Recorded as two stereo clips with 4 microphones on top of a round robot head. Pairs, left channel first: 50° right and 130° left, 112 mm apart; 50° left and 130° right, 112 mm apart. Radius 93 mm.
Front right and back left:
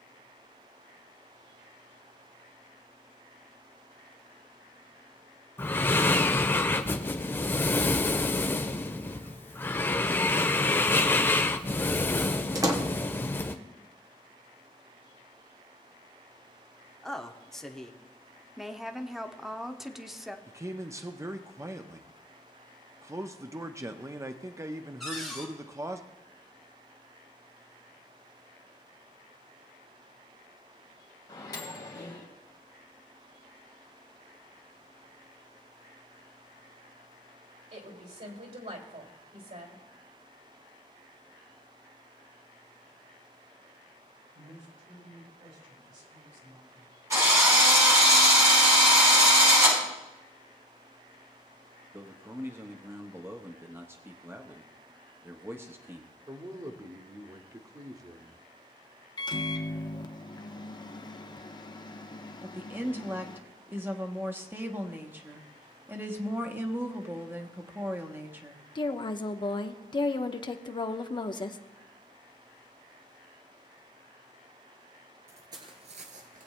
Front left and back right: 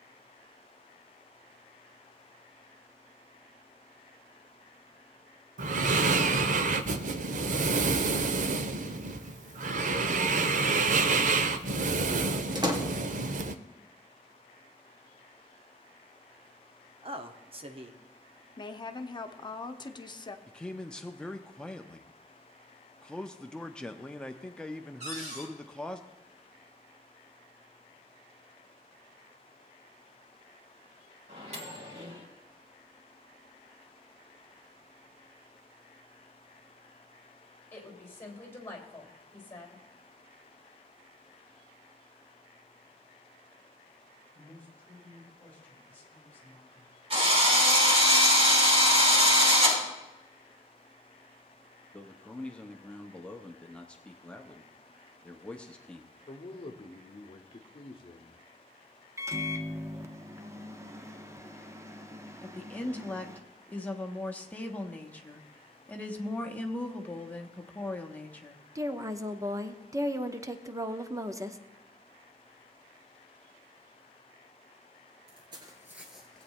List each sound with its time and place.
5.6 s breathing: 125° right, 0.5 m
12.6 s a door slam: 175° right, 1.5 m
17.0 s a man speaking: 135° right, 1.1 m
18.6 s a woman speaking: 45° left, 1.0 m
20.5 s a man speaking: 125° left, 0.7 m
25.0 s a cupboard door: 140° right, 3.5 m
31.3 s a microwave: 105° right, 2.5 m
37.7 s a woman speaking: 120° left, 3 m
44.4 s a man speaking: 125° left, 3.5 m
47.1 s a drill: 170° right, 6 m
51.9 s a man speaking: 110° left, 1.0 m
56.3 s a man speaking: 75° left, 1.0 m
59.2 s a microwave: 75° right, 0.8 m
62.4 s a woman speaking: 100° left, 1.3 m
68.8 s a woman speaking: 80° right, 0.8 m
75.3 s footsteps: 165° right, 0.7 m; by 76.5 s 130° left, 0.8 m